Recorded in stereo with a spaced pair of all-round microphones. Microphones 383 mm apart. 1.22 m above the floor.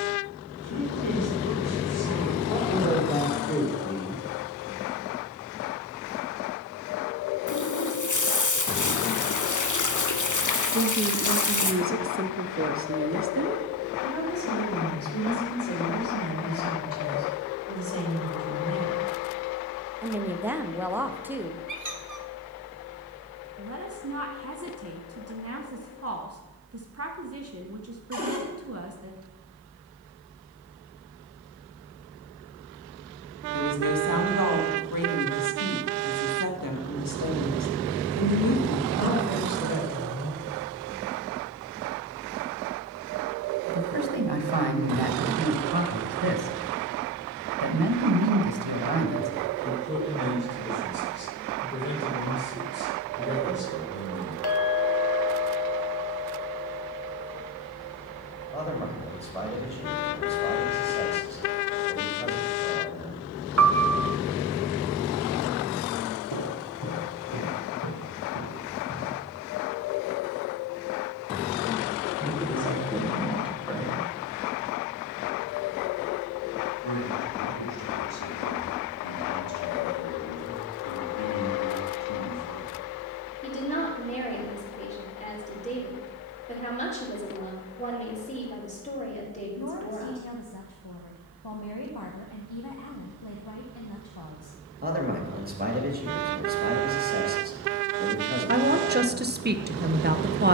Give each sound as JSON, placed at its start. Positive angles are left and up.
{"t": 0.6, "sound": "a man speaking", "side_deg": 65, "distance_m": 4.0}
{"t": 2.5, "sound": "a man speaking", "side_deg": 25, "distance_m": 3.5}
{"t": 7.5, "sound": "a running tap", "side_deg": 50, "distance_m": 0.7}
{"t": 10.7, "sound": "a woman speaking", "side_deg": -35, "distance_m": 0.8}
{"t": 14.0, "sound": "a woman speaking", "side_deg": 35, "distance_m": 4.0}
{"t": 20.0, "sound": "a woman speaking", "side_deg": -5, "distance_m": 0.7}
{"t": 21.7, "sound": "a squeak", "side_deg": -50, "distance_m": 1.1}
{"t": 23.6, "sound": "a woman speaking", "side_deg": -40, "distance_m": 1.0}
{"t": 28.1, "sound": "a cupboard door", "side_deg": -20, "distance_m": 3.5}
{"t": 33.5, "sound": "a woman speaking", "side_deg": 55, "distance_m": 1.6}
{"t": 38.9, "sound": "a man speaking", "side_deg": 30, "distance_m": 5.5}
{"t": 43.7, "sound": "a man speaking", "side_deg": -80, "distance_m": 1.3}
{"t": 49.6, "sound": "a man speaking", "side_deg": 30, "distance_m": 5.5}
{"t": 54.4, "sound": "a clink", "side_deg": 75, "distance_m": 1.0}
{"t": 58.5, "sound": "a man speaking", "side_deg": 15, "distance_m": 3.0}
{"t": 63.6, "sound": "a piano", "side_deg": -45, "distance_m": 0.6}
{"t": 66.3, "sound": "footsteps", "side_deg": 60, "distance_m": 2.5}
{"t": 72.2, "sound": "a woman speaking", "side_deg": 15, "distance_m": 2.5}
{"t": 76.8, "sound": "a man speaking", "side_deg": 80, "distance_m": 2.5}
{"t": 83.4, "sound": "a woman speaking", "side_deg": 20, "distance_m": 3.0}
{"t": 89.6, "sound": "a woman speaking", "side_deg": 75, "distance_m": 1.1}
{"t": 94.8, "sound": "a man speaking", "side_deg": -25, "distance_m": 1.9}
{"t": 98.5, "sound": "a woman speaking", "side_deg": -25, "distance_m": 0.7}